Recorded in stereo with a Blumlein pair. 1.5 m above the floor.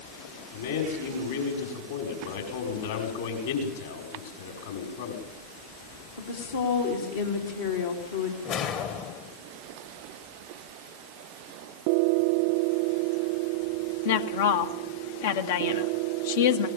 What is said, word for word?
The man seemed really disappointed when I told him that I was going into town instead of coming from it. But the soul is immaterial, fluid. And after all, added Diana, she is my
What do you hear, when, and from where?
0.5 s a man speaking: 55° left, 5.5 m
6.2 s a woman speaking: 65° left, 3.5 m
8.4 s a whoosh: 35° left, 1.7 m
14.1 s a woman speaking: 55° left, 1.4 m